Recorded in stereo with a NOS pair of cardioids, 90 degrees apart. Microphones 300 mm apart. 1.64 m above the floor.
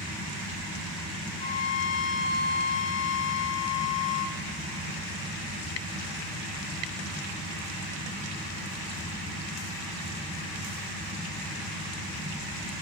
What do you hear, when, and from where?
1.4 s a violin: 25° left, 2.5 m